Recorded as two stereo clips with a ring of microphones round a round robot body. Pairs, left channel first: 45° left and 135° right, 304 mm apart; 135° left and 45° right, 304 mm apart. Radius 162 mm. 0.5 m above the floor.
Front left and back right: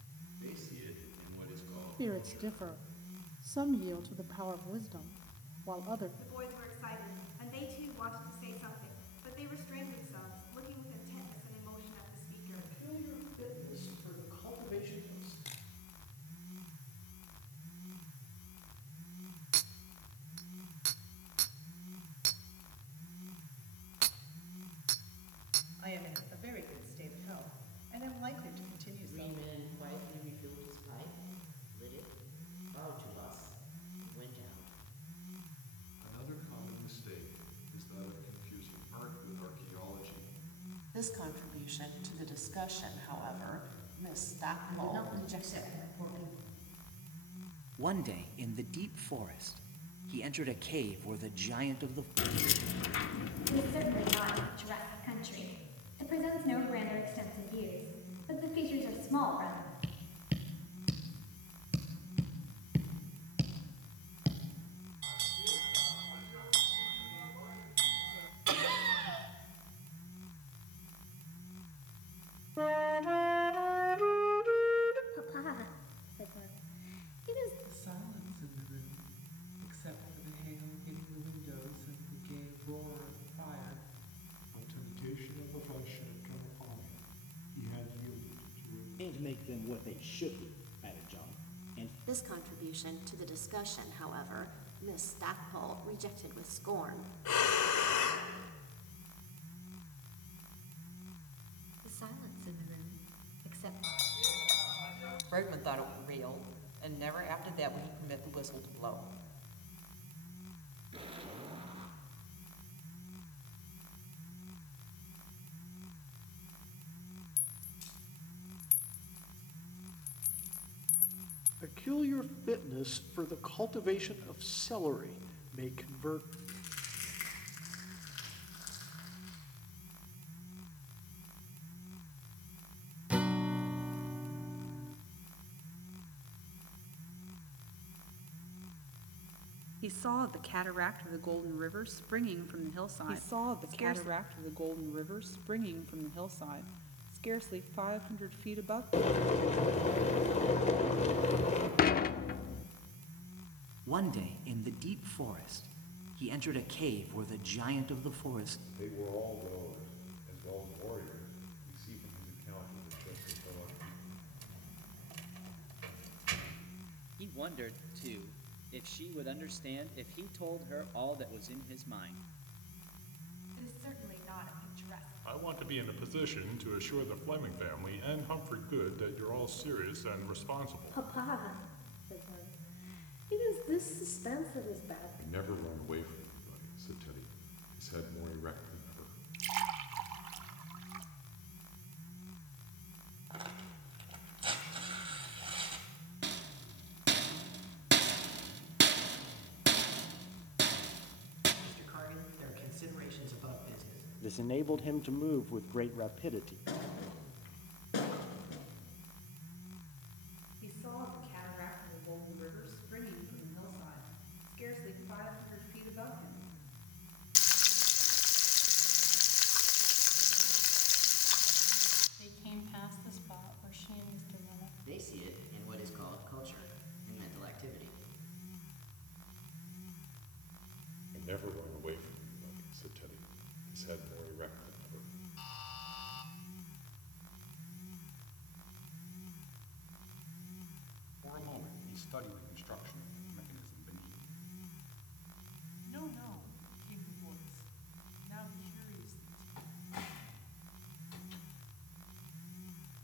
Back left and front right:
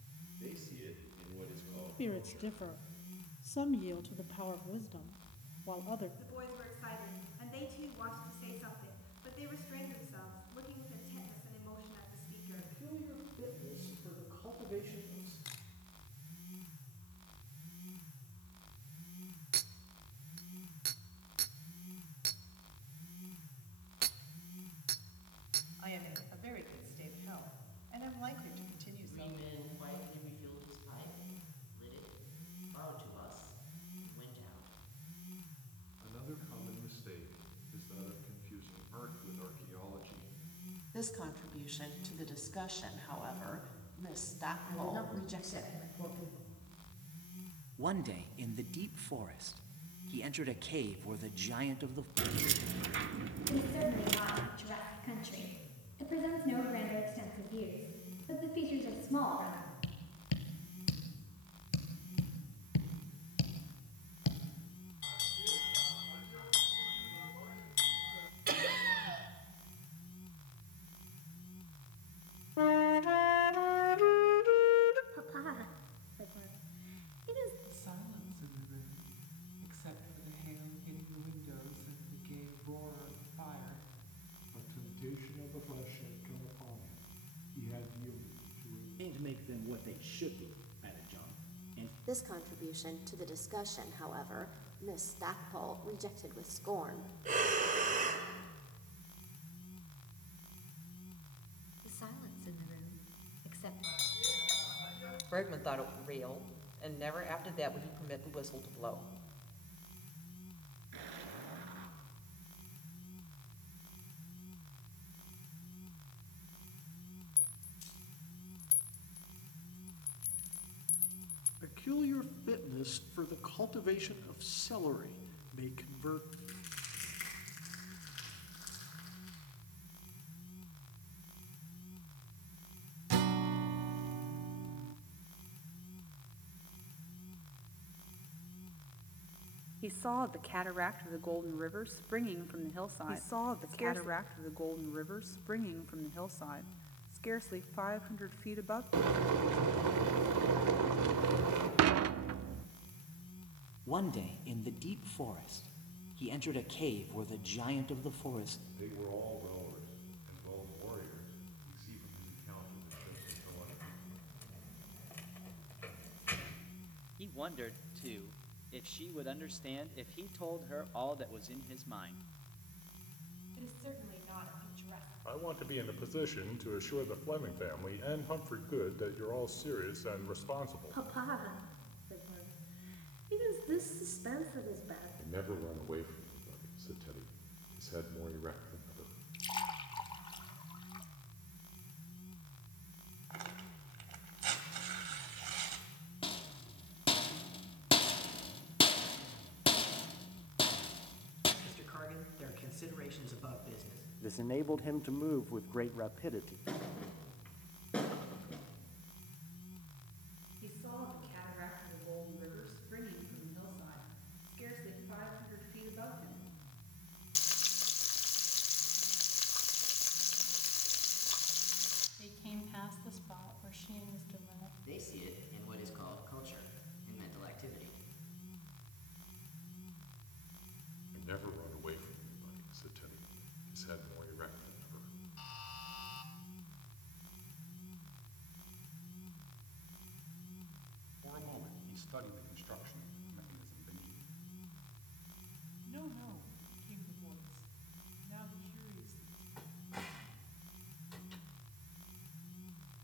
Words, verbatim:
They see it in what is called... Spirits differ. Some yield to the power of wisdom, while others... The boys were excited, and they too wanted to say something, but they restrained themselves, looking with intentness and emotion at the speaker. Peculiar fitness for cultivations. I am in a very good state of health, and am likely to continue so. Three men quietly refilled his pipe, lit it, bowed to us, and went out. Another common mistake is that of confusing art with archaeology. This contribution to the discussion, however, Miss Stackpole rejected. One day, in the deep forest, he entered a cave where the giant of the forest... It is certainly not a Jurassic country. It presents no grand or extensive views, but the features are small, rather. Papa, said Marvin. It is silence in the room, except for the hail hitting the windows and the gay roar of fire. The temptation of the flesh had come upon him. He had yielded to it. And to make them what they should be, added John. And this contribution to the discussion, however, Miss Stackpole rejected with scorn. The silence in the room, except... Bregman thought it was real, and never after that would he permit the whistle to blow. Peculiar fitness for the cultivation of celery may convert... He saw the cataract of the Golden River springing from the hillside. He saw the Scarcely cataract of the Golden River springing from the hillside, scarcely five hundred feet above them. One day, in the deep forest, he entered a cave where the giant of the forest... They were all rowers, as well as warriors, receiving his account of the ships of the water. He wondered, too, if she would understand if he told her all that was in his mind. It is certainly not a picturesque. I want to be in a position to assure the Fleming family and Humphrey Good that you're all serious and responsible. Papa, said Marvin, it is this suspense that is bad. I never run away from anybody, said Teddy, his head more erect than ever. There are considerations above business. This enabled him to move with great rapidity. He saw the cataract of the Golden River springing from the hillside, scarcely five hundred feet above him. They came past the spot where she and Mister Miller... They see it in what is called culture and mental activity. I never run away from anybody, said Teddy, his head more erect than ever. For a moment, he studied the construction of the mechanism beneath. No, no, came the voice, now curiously.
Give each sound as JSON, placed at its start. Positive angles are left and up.
{"t": 0.4, "sound": "a man speaking", "azimuth_deg": -110, "distance_m": 8.0}
{"t": 2.0, "sound": "a woman speaking", "azimuth_deg": 170, "distance_m": 1.0}
{"t": 6.2, "sound": "a woman speaking", "azimuth_deg": 80, "distance_m": 5.5}
{"t": 12.6, "sound": "a man speaking", "azimuth_deg": 35, "distance_m": 9.5}
{"t": 15.4, "sound": "a camera shutter", "azimuth_deg": 110, "distance_m": 1.9}
{"t": 19.5, "sound": "a clink", "azimuth_deg": -105, "distance_m": 0.5}
{"t": 25.8, "sound": "a woman speaking", "azimuth_deg": -75, "distance_m": 3.5}
{"t": 29.0, "sound": "a woman speaking", "azimuth_deg": 165, "distance_m": 8.5}
{"t": 36.0, "sound": "a man speaking", "azimuth_deg": 40, "distance_m": 6.0}
{"t": 40.9, "sound": "a woman speaking", "azimuth_deg": -135, "distance_m": 3.5}
{"t": 44.7, "sound": "a woman speaking", "azimuth_deg": -145, "distance_m": 9.0}
{"t": 47.8, "sound": "a man speaking", "azimuth_deg": -90, "distance_m": 1.0}
{"t": 52.2, "sound": "keys jangling", "azimuth_deg": 0, "distance_m": 0.8}
{"t": 53.5, "sound": "a woman speaking", "azimuth_deg": 65, "distance_m": 4.5}
{"t": 59.8, "sound": "tapping", "azimuth_deg": 140, "distance_m": 2.5}
{"t": 65.0, "sound": "a bell", "azimuth_deg": 180, "distance_m": 0.6}
{"t": 68.5, "sound": "laughter", "azimuth_deg": -105, "distance_m": 2.5}
{"t": 72.6, "sound": "a flute", "azimuth_deg": 135, "distance_m": 0.6}
{"t": 75.1, "sound": "a woman speaking", "azimuth_deg": -10, "distance_m": 1.1}
{"t": 77.7, "sound": "a woman speaking", "azimuth_deg": -80, "distance_m": 3.0}
{"t": 84.5, "sound": "a man speaking", "azimuth_deg": 55, "distance_m": 4.5}
{"t": 89.0, "sound": "a man speaking", "azimuth_deg": -15, "distance_m": 1.4}
{"t": 92.1, "sound": "a woman speaking", "azimuth_deg": -120, "distance_m": 1.8}
{"t": 97.2, "sound": "breathing", "azimuth_deg": 20, "distance_m": 2.0}
{"t": 101.8, "sound": "a woman speaking", "azimuth_deg": 180, "distance_m": 2.0}
{"t": 103.8, "sound": "a bell", "azimuth_deg": 80, "distance_m": 1.5}
{"t": 105.3, "sound": "a woman speaking", "azimuth_deg": -140, "distance_m": 2.5}
{"t": 110.9, "sound": "an explosion", "azimuth_deg": -60, "distance_m": 2.5}
{"t": 117.4, "sound": "a rattle", "azimuth_deg": 85, "distance_m": 1.5}
{"t": 121.6, "sound": "a man speaking", "azimuth_deg": 130, "distance_m": 1.2}
{"t": 126.3, "sound": "crushing", "azimuth_deg": 85, "distance_m": 8.5}
{"t": 133.1, "sound": "a guitar", "azimuth_deg": -50, "distance_m": 0.7}
{"t": 139.8, "sound": "a woman speaking", "azimuth_deg": -125, "distance_m": 0.8}
{"t": 143.1, "sound": "a woman speaking", "azimuth_deg": -160, "distance_m": 0.7}
{"t": 148.9, "sound": "boiling", "azimuth_deg": -25, "distance_m": 2.0}
{"t": 151.8, "sound": "dishes clattering", "azimuth_deg": -15, "distance_m": 0.6}
{"t": 153.9, "sound": "a man speaking", "azimuth_deg": -160, "distance_m": 1.0}
{"t": 158.7, "sound": "a man speaking", "azimuth_deg": -15, "distance_m": 3.0}
{"t": 162.9, "sound": "keys jangling", "azimuth_deg": -140, "distance_m": 1.5}
{"t": 167.2, "sound": "a man speaking", "azimuth_deg": -130, "distance_m": 0.8}
{"t": 173.6, "sound": "a woman speaking", "azimuth_deg": -115, "distance_m": 4.0}
{"t": 175.2, "sound": "a man speaking", "azimuth_deg": -145, "distance_m": 1.8}
{"t": 180.9, "sound": "a woman speaking", "azimuth_deg": -10, "distance_m": 1.8}
{"t": 185.2, "sound": "a man speaking", "azimuth_deg": 30, "distance_m": 1.9}
{"t": 189.3, "sound": "a splash", "azimuth_deg": -150, "distance_m": 1.1}
{"t": 193.3, "sound": "tearing paper", "azimuth_deg": -60, "distance_m": 2.5}
{"t": 196.2, "sound": "a rattle", "azimuth_deg": -160, "distance_m": 1.4}
{"t": 201.6, "sound": "a man speaking", "azimuth_deg": -135, "distance_m": 4.5}
{"t": 204.2, "sound": "a man speaking", "azimuth_deg": 65, "distance_m": 0.7}
{"t": 206.7, "sound": "a thud", "azimuth_deg": 50, "distance_m": 4.5}
{"t": 210.6, "sound": "a woman speaking", "azimuth_deg": 5, "distance_m": 9.0}
{"t": 217.3, "sound": "frying", "azimuth_deg": 60, "distance_m": 0.7}
{"t": 222.2, "sound": "a woman speaking", "azimuth_deg": 45, "distance_m": 3.5}
{"t": 224.8, "sound": "a man speaking", "azimuth_deg": 180, "distance_m": 5.0}
{"t": 231.1, "sound": "a man speaking", "azimuth_deg": 160, "distance_m": 2.5}
{"t": 235.4, "sound": "a buzzer", "azimuth_deg": 90, "distance_m": 2.5}
{"t": 241.2, "sound": "a man speaking", "azimuth_deg": 0, "distance_m": 2.5}
{"t": 245.8, "sound": "a woman speaking", "azimuth_deg": 25, "distance_m": 3.0}
{"t": 249.6, "sound": "a cupboard door", "azimuth_deg": 45, "distance_m": 1.8}